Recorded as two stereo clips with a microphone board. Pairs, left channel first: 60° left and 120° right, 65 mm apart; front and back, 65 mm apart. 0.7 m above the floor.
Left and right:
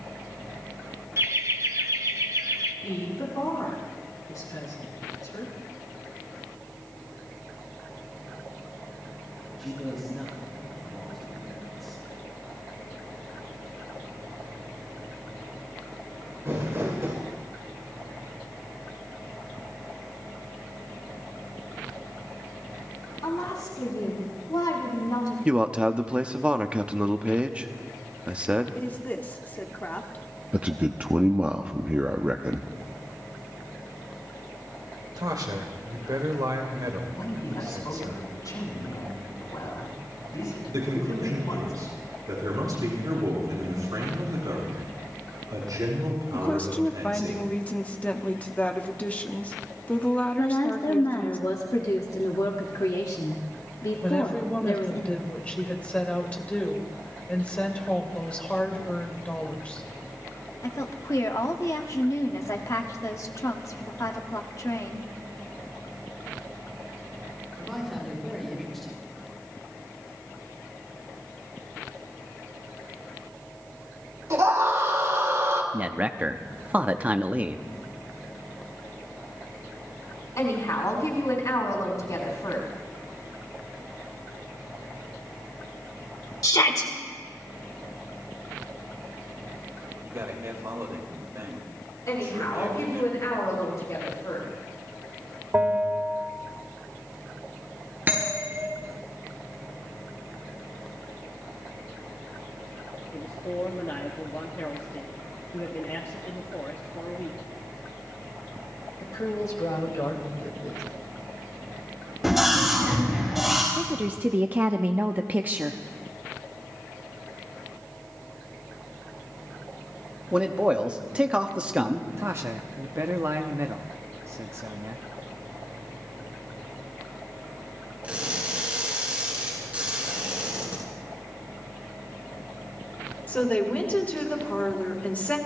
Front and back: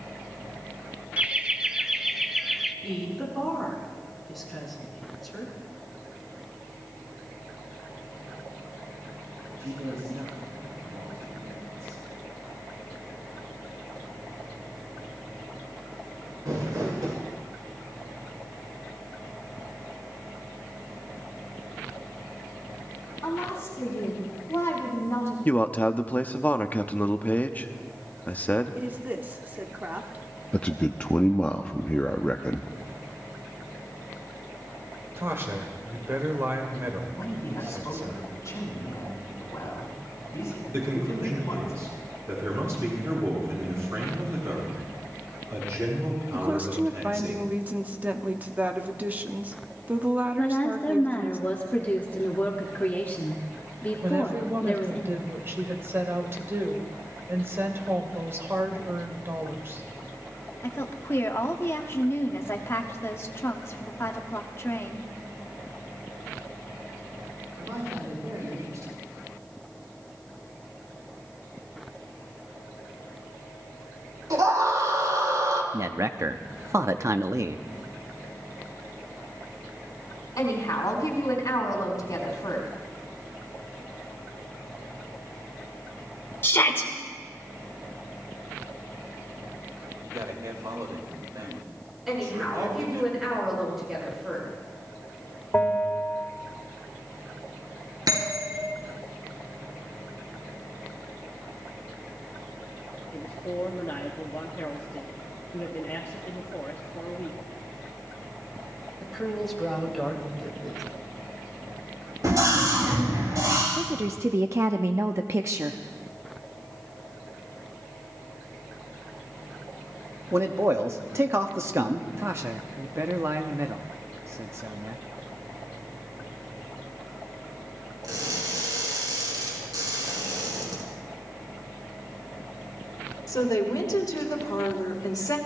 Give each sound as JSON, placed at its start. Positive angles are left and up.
{"t": 1.2, "sound": "laughter", "azimuth_deg": -115, "distance_m": 0.7}
{"t": 2.8, "sound": "a woman speaking", "azimuth_deg": 90, "distance_m": 6.5}
{"t": 9.6, "sound": "a man speaking", "azimuth_deg": 150, "distance_m": 4.0}
{"t": 16.4, "sound": "crumpling", "azimuth_deg": -165, "distance_m": 8.5}
{"t": 23.2, "sound": "a woman speaking", "azimuth_deg": 50, "distance_m": 5.0}
{"t": 25.4, "sound": "a man speaking", "azimuth_deg": -55, "distance_m": 0.9}
{"t": 28.8, "sound": "a woman speaking", "azimuth_deg": 120, "distance_m": 1.2}
{"t": 30.5, "sound": "a man speaking", "azimuth_deg": -60, "distance_m": 0.6}
{"t": 35.2, "sound": "a man speaking", "azimuth_deg": -130, "distance_m": 2.5}
{"t": 37.1, "sound": "a man speaking", "azimuth_deg": 40, "distance_m": 7.5}
{"t": 40.7, "sound": "a man speaking", "azimuth_deg": -135, "distance_m": 7.5}
{"t": 46.3, "sound": "a woman speaking", "azimuth_deg": 125, "distance_m": 1.1}
{"t": 50.4, "sound": "a woman speaking", "azimuth_deg": 60, "distance_m": 1.4}
{"t": 54.0, "sound": "a woman speaking", "azimuth_deg": 130, "distance_m": 2.0}
{"t": 60.6, "sound": "a woman speaking", "azimuth_deg": 40, "distance_m": 1.3}
{"t": 67.6, "sound": "a man speaking", "azimuth_deg": 145, "distance_m": 6.5}
{"t": 74.3, "sound": "a scream", "azimuth_deg": -155, "distance_m": 2.5}
{"t": 75.7, "sound": "a man speaking", "azimuth_deg": -175, "distance_m": 0.8}
{"t": 80.4, "sound": "a woman speaking", "azimuth_deg": 25, "distance_m": 5.0}
{"t": 86.4, "sound": "a shout", "azimuth_deg": 50, "distance_m": 2.5}
{"t": 90.0, "sound": "a man speaking", "azimuth_deg": -160, "distance_m": 3.5}
{"t": 92.1, "sound": "a woman speaking", "azimuth_deg": 95, "distance_m": 9.5}
{"t": 95.5, "sound": "a bell", "azimuth_deg": -60, "distance_m": 2.5}
{"t": 98.1, "sound": "a bell", "azimuth_deg": 180, "distance_m": 7.0}
{"t": 103.1, "sound": "a man speaking", "azimuth_deg": 40, "distance_m": 1.4}
{"t": 109.0, "sound": "a woman speaking", "azimuth_deg": 90, "distance_m": 3.0}
{"t": 112.2, "sound": "a scream", "azimuth_deg": 155, "distance_m": 4.0}
{"t": 113.7, "sound": "a woman speaking", "azimuth_deg": -170, "distance_m": 0.6}
{"t": 120.3, "sound": "a man speaking", "azimuth_deg": 175, "distance_m": 1.2}
{"t": 122.2, "sound": "a man speaking", "azimuth_deg": -150, "distance_m": 0.8}
{"t": 128.0, "sound": "crushing", "azimuth_deg": 170, "distance_m": 5.5}
{"t": 133.3, "sound": "a woman speaking", "azimuth_deg": 0, "distance_m": 2.5}